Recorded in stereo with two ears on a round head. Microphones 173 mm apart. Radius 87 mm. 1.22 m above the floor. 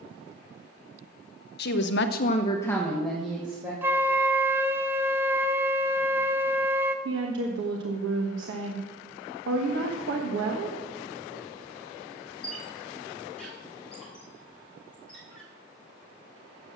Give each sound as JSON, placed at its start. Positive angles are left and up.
{"t": 1.6, "sound": "a woman speaking", "side_deg": 55, "distance_m": 1.0}
{"t": 3.8, "sound": "a flute", "side_deg": -10, "distance_m": 0.6}
{"t": 7.0, "sound": "a woman speaking", "side_deg": -65, "distance_m": 1.2}
{"t": 12.4, "sound": "a squeak", "side_deg": 5, "distance_m": 5.0}